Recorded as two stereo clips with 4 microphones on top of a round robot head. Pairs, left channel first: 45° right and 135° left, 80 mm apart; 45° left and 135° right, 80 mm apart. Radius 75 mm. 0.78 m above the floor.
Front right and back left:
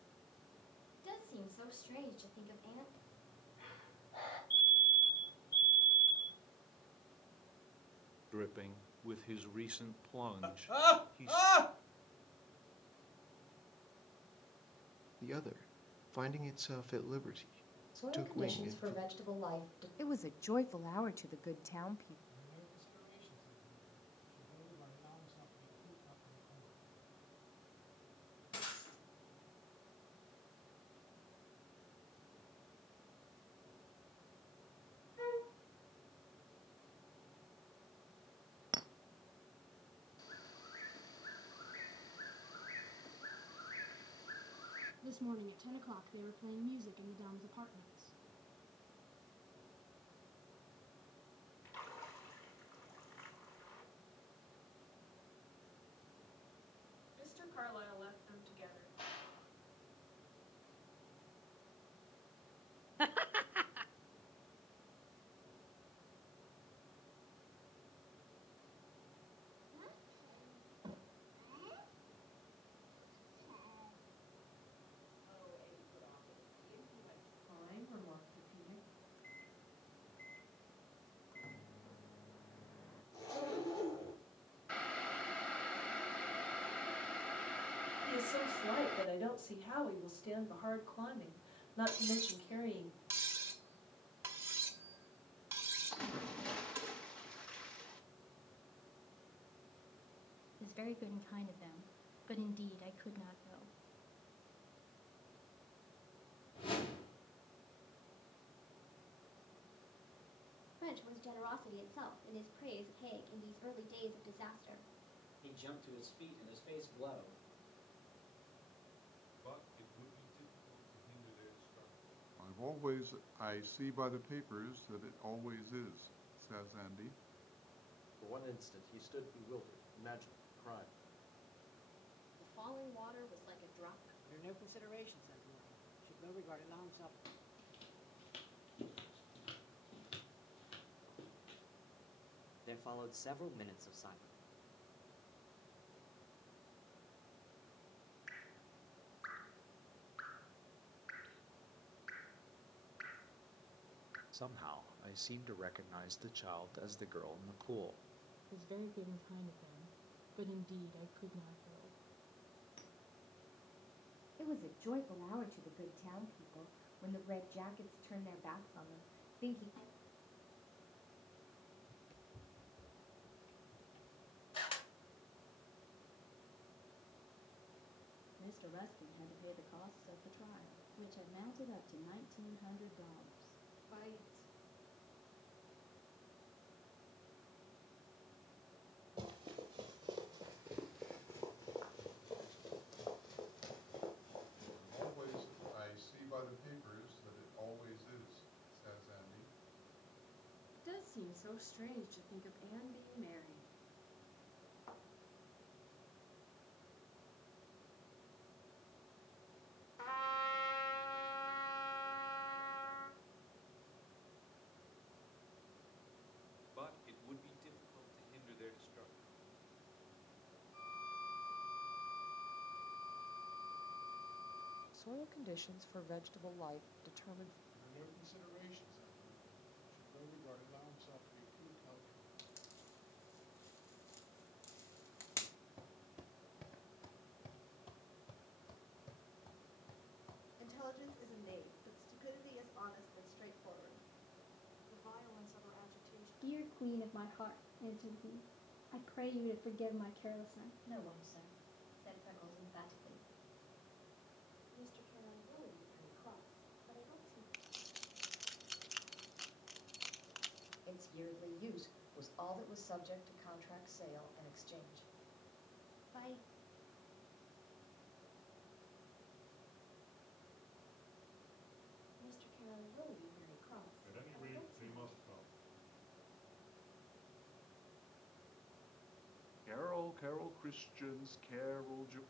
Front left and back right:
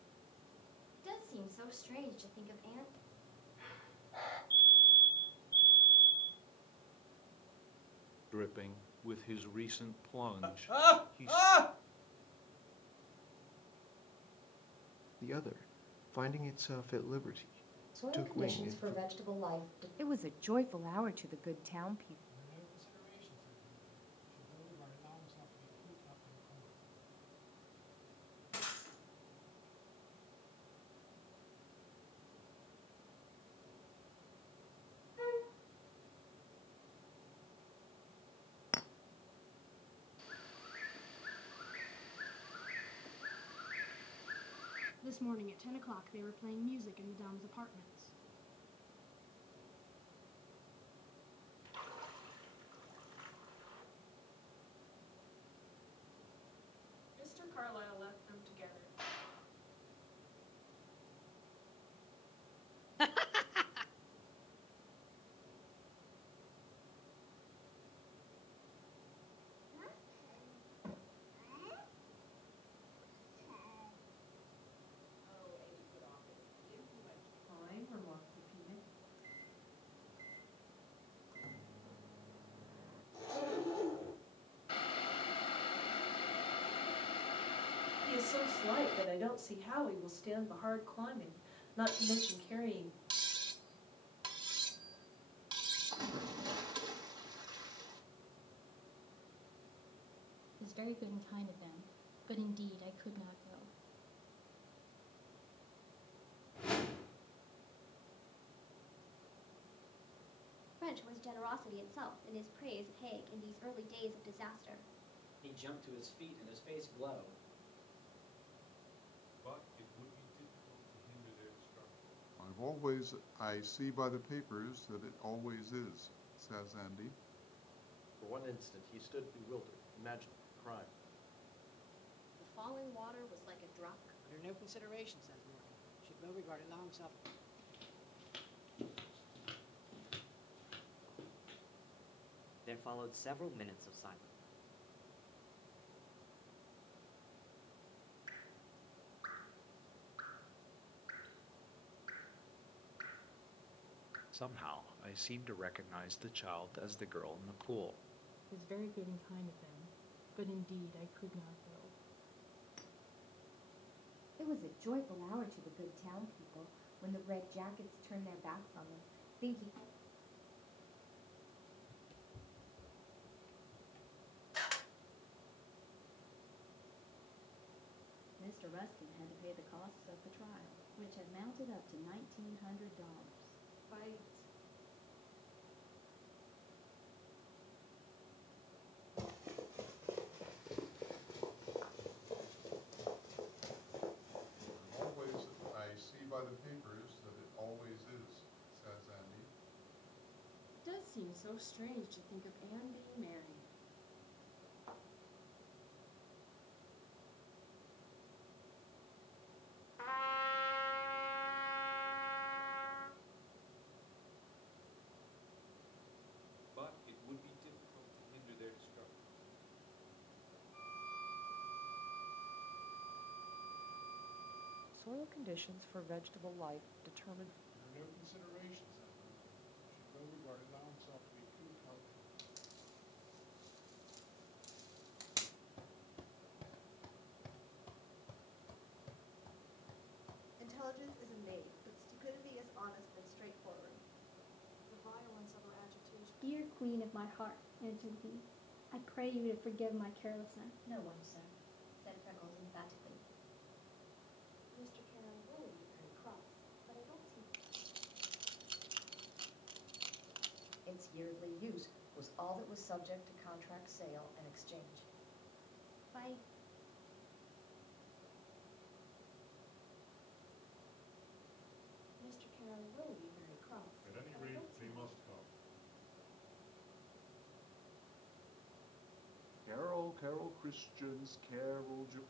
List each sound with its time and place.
0.9 s a woman speaking: 55° right, 3.5 m
2.9 s breathing: 45° right, 3 m
4.5 s a fire alarm: 80° right, 4 m
8.3 s a man speaking: 80° left, 0.6 m
10.4 s a scream: 5° right, 1.7 m
15.2 s a man speaking: 55° left, 0.6 m
17.9 s a woman speaking: 80° right, 4 m
20.0 s a woman speaking: 80° right, 0.6 m
22.3 s a man speaking: 40° right, 7 m
28.5 s breaking glass: 20° right, 5 m
35.2 s a flute: straight ahead, 4.5 m
38.7 s a clink: 105° left, 0.5 m
40.2 s a bird: 30° right, 0.9 m
45.0 s a woman speaking: 135° left, 1.0 m
51.6 s a splash: 100° right, 4 m
57.2 s a woman speaking: 40° right, 7 m
59.0 s a gunshot: 35° right, 1.7 m
63.0 s laughter: 125° left, 0.6 m
69.7 s a child speaking: 175° left, 1.0 m
75.2 s a woman speaking: 45° right, 5.5 m
77.5 s a woman speaking: 15° right, 5 m
78.9 s a microwave: 105° right, 0.8 m
83.1 s a zipper: straight ahead, 5.5 m
84.7 s boiling: 35° left, 0.7 m
88.1 s a woman speaking: 50° right, 3.5 m
91.9 s cutlery clinking: 165° right, 0.9 m
95.9 s a splash: 120° right, 1.4 m
100.6 s a woman speaking: 115° right, 1.2 m
106.5 s a whoosh: 35° right, 1.5 m
110.8 s a woman speaking: 50° right, 2.5 m
115.4 s a man speaking: 55° right, 3.5 m
119.4 s a man speaking: 20° right, 4.5 m
122.4 s a man speaking: 80° left, 0.7 m
128.2 s a man speaking: 25° right, 1.6 m
132.4 s a woman speaking: 55° right, 2.5 m
134.2 s a man speaking: 40° right, 1.0 m
137.2 s footsteps: 85° right, 1.0 m; by 141.6 s 30° right, 3.5 m
142.7 s a man speaking: 20° right, 1.0 m
148.3 s dripping: 130° right, 1.0 m
154.3 s a man speaking: 150° left, 0.5 m
158.5 s a woman speaking: 165° left, 0.8 m
162.8 s a clink: 35° right, 1.8 m
164.4 s a woman speaking: 95° right, 1.2 m
169.8 s a snare drum: 35° right, 6 m
171.9 s running footsteps: 55° left, 0.8 m; by 174.4 s 30° right, 1.5 m
174.5 s a camera shutter: 45° right, 2 m
178.4 s a woman speaking: 70° right, 1.4 m
183.9 s a woman speaking: 20° right, 2 m
189.2 s running footsteps: 170° left, 1.4 m; by 195.7 s 5° right, 3.5 m
194.7 s a man speaking: 55° right, 5 m
200.8 s a woman speaking: 10° left, 2 m
204.9 s a thud: 90° right, 2.5 m
210.0 s a trumpet: 15° right, 1.8 m
216.8 s a man speaking: 135° right, 1.8 m
220.7 s a violin: 25° right, 5 m
224.9 s a woman speaking: 75° right, 0.5 m
227.7 s a man speaking: 10° right, 2 m
232.4 s a pop: 100° right, 2 m
235.8 s footsteps: 155° right, 1.2 m; by 241.6 s straight ahead, 3.5 m
240.6 s a woman speaking: 85° right, 2 m
244.9 s a woman speaking: straight ahead, 2.5 m
246.4 s a woman speaking: 20° right, 0.9 m
250.8 s a woman speaking: 20° right, 6 m
254.7 s a woman speaking: 30° right, 4 m
257.5 s keys jangling: 135° right, 0.5 m
260.9 s a woman speaking: 10° right, 2 m
266.1 s a woman speaking: 65° right, 1.7 m
272.2 s a woman speaking: 40° right, 4 m
274.0 s a man speaking: 45° right, 5.5 m
279.7 s a man speaking: 120° right, 1.2 m